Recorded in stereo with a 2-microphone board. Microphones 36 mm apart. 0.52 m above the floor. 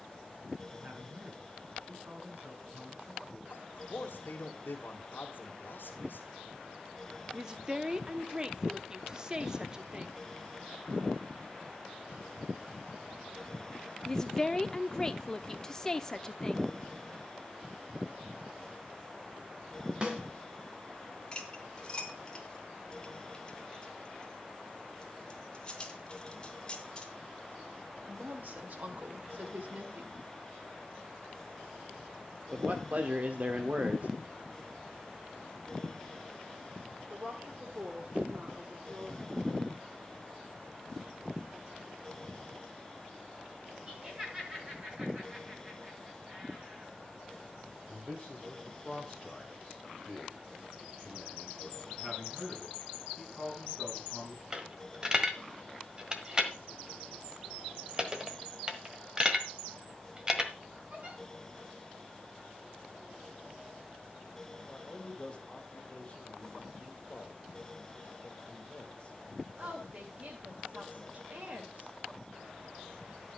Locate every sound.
0.7 s a man speaking: 50° right (ahead or behind), 5.5 m
3.5 s a man speaking: 70° left (ahead or behind), 1.7 m
7.3 s a woman speaking: 25° right (ahead or behind), 0.9 m
14.1 s a woman speaking: 15° left (ahead or behind), 0.7 m
20.0 s a snare drum: 25° right (ahead or behind), 2 m
21.3 s cutlery clinking: 25° left (ahead or behind), 2.5 m
28.1 s a woman speaking: 55° right (ahead or behind), 1.7 m
32.5 s a man speaking: 50° right (ahead or behind), 1.1 m
37.1 s a woman speaking: 40° right (ahead or behind), 1.5 m
43.9 s laughter: 20° right (ahead or behind), 5.5 m
47.9 s a man speaking: 10° right (ahead or behind), 1.9 m
51.9 s a man speaking: 25° right (ahead or behind), 5.5 m
54.5 s a dropped coin: 20° right (ahead or behind), 1.4 m
60.9 s a giggle: 40° right (ahead or behind), 5.5 m
64.7 s a man speaking: 30° left (ahead or behind), 1.7 m
69.6 s a woman speaking: 45° right (ahead or behind), 2 m